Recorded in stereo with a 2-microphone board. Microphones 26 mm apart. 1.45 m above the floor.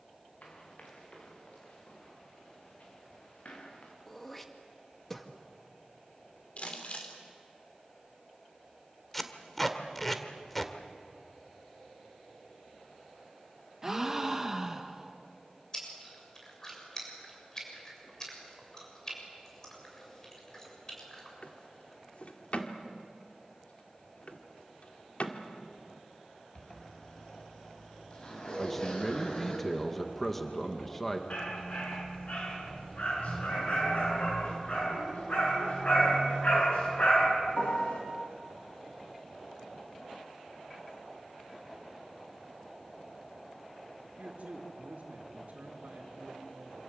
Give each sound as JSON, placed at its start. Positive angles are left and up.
{"t": 0.4, "sound": "running footsteps", "side_deg": 50, "distance_m": 7.0}
{"t": 4.1, "sound": "throat clearing", "side_deg": 10, "distance_m": 1.9}
{"t": 6.6, "sound": "crumpling", "side_deg": 50, "distance_m": 4.5}
{"t": 9.1, "sound": "tape being pulled", "side_deg": 5, "distance_m": 1.7}
{"t": 13.8, "sound": "a gasp", "side_deg": -15, "distance_m": 1.8}
{"t": 15.7, "sound": "chewing", "side_deg": 25, "distance_m": 7.0}
{"t": 21.4, "sound": "a drawer", "side_deg": 55, "distance_m": 2.0}
{"t": 26.6, "sound": "a zipper", "side_deg": 35, "distance_m": 7.5}
{"t": 28.6, "sound": "a man speaking", "side_deg": 10, "distance_m": 2.0}
{"t": 31.3, "sound": "a dog barking", "side_deg": 45, "distance_m": 7.5}
{"t": 37.5, "sound": "a piano", "side_deg": 55, "distance_m": 6.5}
{"t": 44.2, "sound": "a man speaking", "side_deg": -85, "distance_m": 2.5}